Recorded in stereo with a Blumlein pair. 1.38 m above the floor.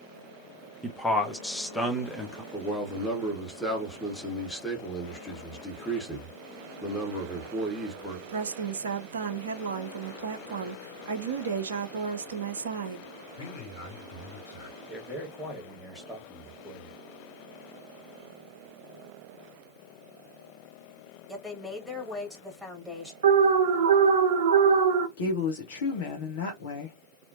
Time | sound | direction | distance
0.8 | a man speaking | 5° left | 0.8 m
2.5 | a man speaking | 10° left | 1.6 m
8.3 | a woman speaking | 65° right | 0.7 m
13.4 | a man speaking | 60° left | 1.9 m
14.9 | a man speaking | 5° left | 1.7 m
21.3 | a woman speaking | 5° left | 1.8 m
23.2 | an alarm | 65° right | 0.6 m
25.2 | a woman speaking | 50° left | 0.9 m